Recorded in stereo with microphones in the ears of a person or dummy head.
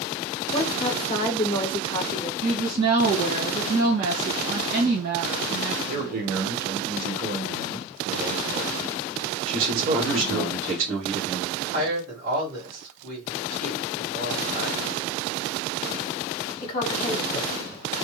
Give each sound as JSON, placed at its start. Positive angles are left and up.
{"t": 0.5, "sound": "a woman speaking", "side_deg": 30, "distance_m": 0.7}
{"t": 2.4, "sound": "a woman speaking", "side_deg": -75, "distance_m": 1.7}
{"t": 5.9, "sound": "a man speaking", "side_deg": -50, "distance_m": 1.4}
{"t": 9.4, "sound": "a man speaking", "side_deg": -75, "distance_m": 1.9}
{"t": 11.7, "sound": "a man speaking", "side_deg": -85, "distance_m": 2.0}
{"t": 16.6, "sound": "a woman speaking", "side_deg": 25, "distance_m": 1.1}